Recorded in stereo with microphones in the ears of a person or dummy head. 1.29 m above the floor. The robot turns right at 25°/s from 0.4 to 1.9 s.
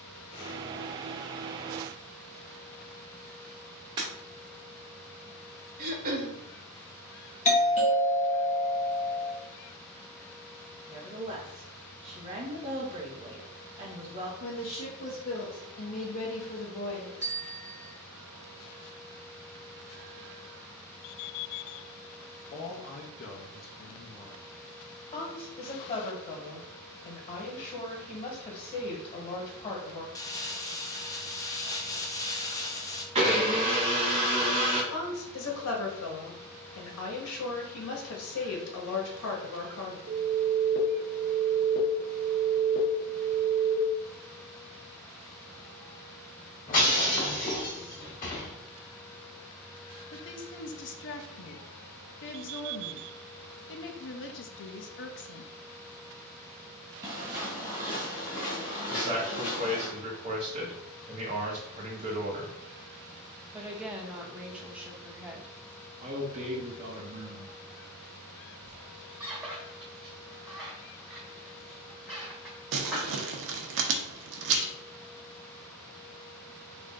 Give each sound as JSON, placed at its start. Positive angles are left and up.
{"t": 4.0, "sound": "breaking glass", "side_deg": -20, "distance_m": 0.9}
{"t": 5.8, "sound": "throat clearing", "side_deg": -50, "distance_m": 0.7}
{"t": 7.5, "sound": "a doorbell", "side_deg": 35, "distance_m": 0.9}
{"t": 10.9, "sound": "a woman speaking", "side_deg": -30, "distance_m": 1.3}
{"t": 14.4, "sound": "a woman speaking", "side_deg": 40, "distance_m": 0.8}
{"t": 17.2, "sound": "a bell", "side_deg": -15, "distance_m": 0.7}
{"t": 22.5, "sound": "a man speaking", "side_deg": 40, "distance_m": 0.7}
{"t": 25.1, "sound": "a woman speaking", "side_deg": 45, "distance_m": 1.1}
{"t": 30.1, "sound": "crumpling", "side_deg": 15, "distance_m": 0.5}
{"t": 33.1, "sound": "a blender", "side_deg": -35, "distance_m": 1.3}
{"t": 34.9, "sound": "a woman speaking", "side_deg": 75, "distance_m": 1.1}
{"t": 40.1, "sound": "an alarm", "side_deg": -45, "distance_m": 0.5}
{"t": 46.7, "sound": "breaking glass", "side_deg": 45, "distance_m": 1.1}
{"t": 50.1, "sound": "a woman speaking", "side_deg": 55, "distance_m": 0.6}
{"t": 57.0, "sound": "footsteps", "side_deg": -15, "distance_m": 1.3}
{"t": 58.9, "sound": "a man speaking", "side_deg": -35, "distance_m": 1.1}
{"t": 63.5, "sound": "a woman speaking", "side_deg": -10, "distance_m": 0.6}
{"t": 66.0, "sound": "a man speaking", "side_deg": -30, "distance_m": 0.6}
{"t": 68.6, "sound": "a squeak", "side_deg": -5, "distance_m": 1.7}
{"t": 72.7, "sound": "crumpling", "side_deg": -70, "distance_m": 0.5}